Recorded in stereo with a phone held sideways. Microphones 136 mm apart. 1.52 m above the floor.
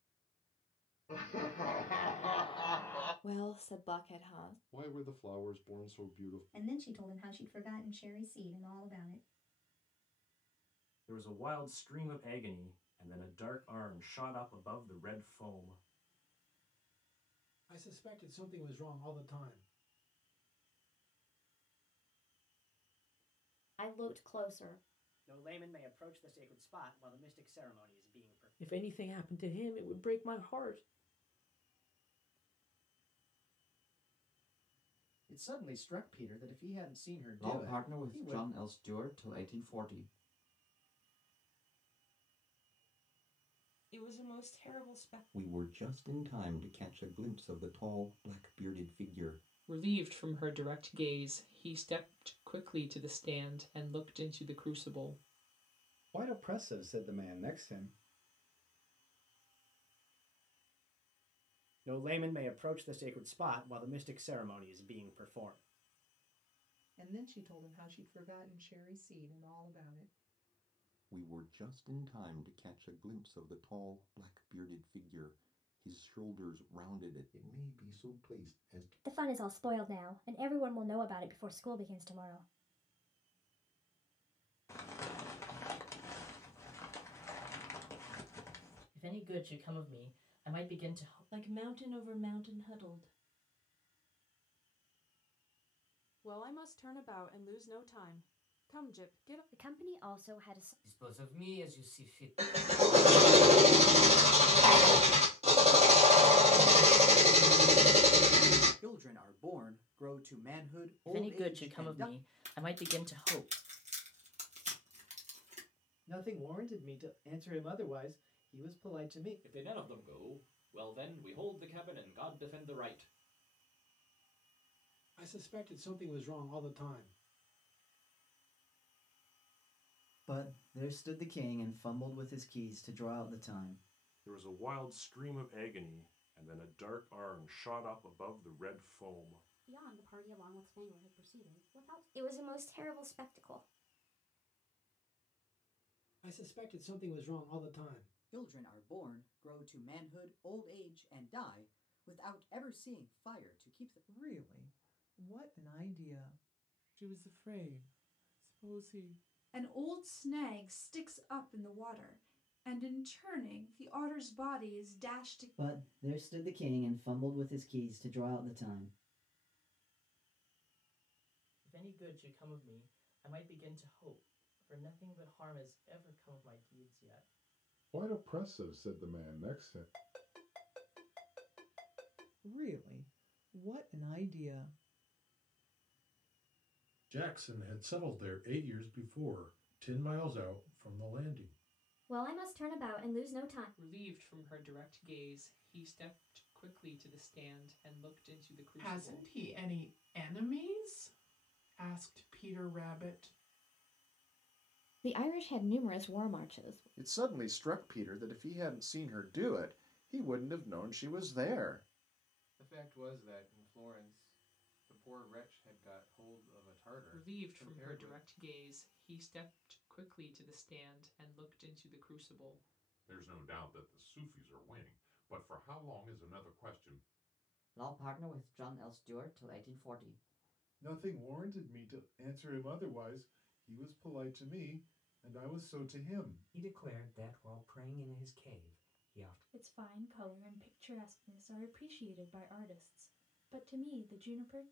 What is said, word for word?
Well, said Blockhead Hans, why were the flowers born so beautiful? And then she told him how she'd forgotten Cherry's seed and all about it. There was a wild scream of agony, and then a dark arm shot up above the red foam. I suspected something was wrong all the time. I looked closer. No layman may approach the sacred spot while the mystic ceremony is being performed. If anything happened to him, it would break my heart. It suddenly struck Peter that if he hadn't seen her do Law it... partner with John would... L. Stewart till eighteen forty. It was a most terrible spectacle. We were just in time to catch a glimpse of the tall, black-bearded figure. Relieved from her direct gaze, he stepped quickly to the stand and looked into the crucible. Quite oppressive, said the man next to him. No layman may approach the sacred spot while the mystic ceremony is being performed. And then she told him how she'd forgotten Cherry's seed and all about it. We were just in time to catch a glimpse of the tall, black-bearded figure, his shoulders rounded. It, it may be so placed as to... The fun is all spoiled now, and everyone will know about it before school begins tomorrow. If any good should come of me, I might begin to hope. Like mountain over mountain huddled. Well, I must turn about and lose no time. Come, Jip, get up. The company also had a... Dispose of me as you see fit. Children are born, grow to manhood, old age... If any good should come of me, I might begin to hope. Nothing warranted me to answer him otherwise. He was polite to me. If they none of them go, well then, we hold the cabin and God defend the right. I suspected something was wrong all the time. But there stood the king and fumbled with his keys to draw out the time. There was a wild scream of agony, and then a dark arm shot up above the red foam. Beyond, the party along with Spangler had proceeded without... It was a most terrible spectacle. I suspected something was wrong all the time. Children are born, grow to manhood, old age, and die without ever seeing fire to keep them... Really? What an idea. She was afraid. Suppose he... An old snag sticks up in the water, and in turning, the otter's body is dashed... But there stood the king and fumbled with his keys to draw out the time. If any good should come of me, I might begin to hope, for nothing but harm has ever come of my deeds yet. Quite oppressive, said the man next to him. Really? What an idea. Jackson had settled there eight years before, ten miles out from the landing. Well, I must turn about and lose no time. Relieved from her direct gaze, he stepped quickly to the stand and looked into the crucible. Hasn't he any enemies? Asked Peter Rabbit. The Irish had numerous war marches. It suddenly struck Peter that if he hadn't seen her do it, he wouldn't have known she was there. The fact was that in Florence, the poor wretch had got hold of a Tartar. Relieved from her direct gaze, he stepped quickly to the stand and looked into the crucible. There's no doubt that the Sufis are winning, but for how long is another question. Law partner with John L. Stewart till eighteen forty. Nothing warranted me to answer him otherwise. He was polite to me, and I was so to him. He declared that while praying in his cave, he often... Its fine color and picturesqueness are appreciated by artists, but to me the juniper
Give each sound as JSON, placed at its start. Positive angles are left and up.
{"t": 1.1, "sound": "laughter", "side_deg": 60, "distance_m": 0.9}
{"t": 3.2, "sound": "a woman speaking", "side_deg": 50, "distance_m": 0.5}
{"t": 4.7, "sound": "a man speaking", "side_deg": 45, "distance_m": 0.9}
{"t": 6.5, "sound": "a woman speaking", "side_deg": 10, "distance_m": 2.0}
{"t": 11.1, "sound": "a man speaking", "side_deg": 25, "distance_m": 1.7}
{"t": 17.7, "sound": "a man speaking", "side_deg": 30, "distance_m": 1.3}
{"t": 23.8, "sound": "a woman speaking", "side_deg": 60, "distance_m": 0.7}
{"t": 25.3, "sound": "a man speaking", "side_deg": -5, "distance_m": 1.2}
{"t": 28.6, "sound": "a man speaking", "side_deg": 70, "distance_m": 0.6}
{"t": 35.3, "sound": "a man speaking", "side_deg": 40, "distance_m": 1.8}
{"t": 37.4, "sound": "a man speaking", "side_deg": 35, "distance_m": 1.7}
{"t": 43.9, "sound": "a woman speaking", "side_deg": 55, "distance_m": 0.7}
{"t": 45.3, "sound": "a man speaking", "side_deg": -55, "distance_m": 0.8}
{"t": 49.7, "sound": "a woman speaking", "side_deg": -45, "distance_m": 0.7}
{"t": 56.1, "sound": "a man speaking", "side_deg": -70, "distance_m": 0.7}
{"t": 61.9, "sound": "a man speaking", "side_deg": -65, "distance_m": 0.6}
{"t": 67.0, "sound": "a woman speaking", "side_deg": -85, "distance_m": 0.9}
{"t": 71.1, "sound": "a man speaking", "side_deg": -35, "distance_m": 0.5}
{"t": 77.3, "sound": "a man speaking", "side_deg": -10, "distance_m": 1.5}
{"t": 79.0, "sound": "a woman speaking", "side_deg": -30, "distance_m": 0.7}
{"t": 84.7, "sound": "crumpling", "side_deg": 20, "distance_m": 0.7}
{"t": 89.0, "sound": "a man speaking", "side_deg": -85, "distance_m": 1.7}
{"t": 91.3, "sound": "a woman speaking", "side_deg": -60, "distance_m": 0.9}
{"t": 96.2, "sound": "a woman speaking", "side_deg": 30, "distance_m": 0.6}
{"t": 99.5, "sound": "a woman speaking", "side_deg": -10, "distance_m": 0.6}
{"t": 100.8, "sound": "a man speaking", "side_deg": 0, "distance_m": 2.0}
{"t": 102.4, "sound": "a drill", "side_deg": -50, "distance_m": 1.0}
{"t": 108.8, "sound": "a man speaking", "side_deg": -15, "distance_m": 0.8}
{"t": 111.1, "sound": "a man speaking", "side_deg": 0, "distance_m": 0.6}
{"t": 112.5, "sound": "a crack", "side_deg": -60, "distance_m": 1.1}
{"t": 116.1, "sound": "a man speaking", "side_deg": -10, "distance_m": 1.0}
{"t": 119.4, "sound": "a man speaking", "side_deg": -75, "distance_m": 1.2}
{"t": 125.2, "sound": "a man speaking", "side_deg": -5, "distance_m": 1.8}
{"t": 130.3, "sound": "a man speaking", "side_deg": 20, "distance_m": 0.9}
{"t": 134.3, "sound": "a man speaking", "side_deg": -5, "distance_m": 0.7}
{"t": 139.7, "sound": "a woman speaking", "side_deg": -70, "distance_m": 1.3}
{"t": 142.2, "sound": "a woman speaking", "side_deg": -20, "distance_m": 0.7}
{"t": 146.2, "sound": "a man speaking", "side_deg": 55, "distance_m": 0.7}
{"t": 148.3, "sound": "a man speaking", "side_deg": 40, "distance_m": 0.7}
{"t": 154.1, "sound": "a woman speaking", "side_deg": 15, "distance_m": 0.9}
{"t": 157.0, "sound": "a woman speaking", "side_deg": -15, "distance_m": 0.6}
{"t": 159.5, "sound": "a woman speaking", "side_deg": 0, "distance_m": 1.7}
{"t": 165.6, "sound": "a man speaking", "side_deg": -60, "distance_m": 0.9}
{"t": 171.7, "sound": "a man speaking", "side_deg": -20, "distance_m": 1.4}
{"t": 177.9, "sound": "a man speaking", "side_deg": -45, "distance_m": 0.6}
{"t": 179.9, "sound": "a ringtone", "side_deg": 5, "distance_m": 2.0}
{"t": 182.4, "sound": "a woman speaking", "side_deg": -60, "distance_m": 0.5}
{"t": 187.1, "sound": "a man speaking", "side_deg": -80, "distance_m": 1.2}
{"t": 192.1, "sound": "a woman speaking", "side_deg": -5, "distance_m": 1.0}
{"t": 193.8, "sound": "a woman speaking", "side_deg": 5, "distance_m": 2.0}
{"t": 198.8, "sound": "a woman speaking", "side_deg": 5, "distance_m": 2.0}
{"t": 205.0, "sound": "a woman speaking", "side_deg": 50, "distance_m": 0.5}
{"t": 207.0, "sound": "a man speaking", "side_deg": -25, "distance_m": 0.6}
{"t": 212.6, "sound": "a man speaking", "side_deg": -5, "distance_m": 1.4}
{"t": 217.1, "sound": "a woman speaking", "side_deg": -5, "distance_m": 1.2}
{"t": 223.1, "sound": "a man speaking", "side_deg": -20, "distance_m": 1.4}
{"t": 227.8, "sound": "a man speaking", "side_deg": 0, "distance_m": 0.8}
{"t": 230.8, "sound": "a man speaking", "side_deg": -20, "distance_m": 1.2}
{"t": 236.5, "sound": "a man speaking", "side_deg": -25, "distance_m": 1.4}
{"t": 239.5, "sound": "a woman speaking", "side_deg": -50, "distance_m": 1.4}